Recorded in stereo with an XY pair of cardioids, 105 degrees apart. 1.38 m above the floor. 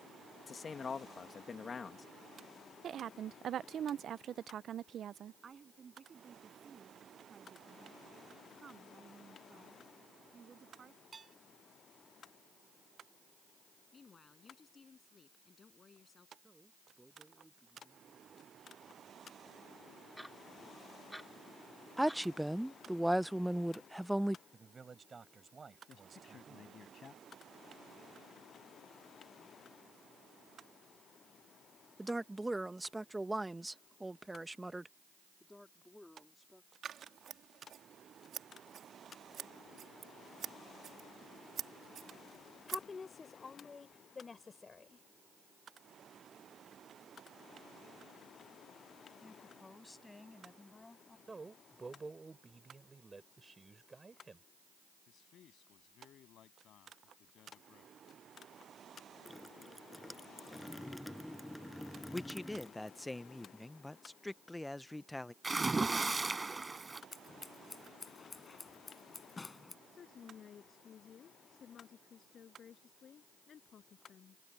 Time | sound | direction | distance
0.5 | a man speaking | 40° left | ?
2.8 | a woman speaking | 60° right | ?
5.4 | a woman speaking | 40° right | ?
11.1 | dishes clattering | 30° right | ?
13.9 | a woman speaking | 35° left | ?
16.4 | a man speaking | 10° right | ?
20.2 | ticking | straight ahead | ?
22.0 | a woman speaking | straight ahead | ?
24.5 | a man speaking | 30° right | ?
25.9 | a man speaking | 50° left | ?
32.0 | a woman speaking | 10° right | ?
35.4 | a woman speaking | 10° left | ?
36.8 | scissors | 55° right | ?
42.7 | a woman speaking | 30° left | ?
49.2 | a woman speaking | 20° left | ?
51.3 | a man speaking | 20° right | ?
55.1 | a man speaking | 65° left | ?
59.2 | dripping | 5° left | ?
62.1 | a man speaking | 10° left | ?
65.4 | a splash | 20° right | ?
67.1 | scissors | 25° left | ?
69.9 | a woman speaking | 50° left | ?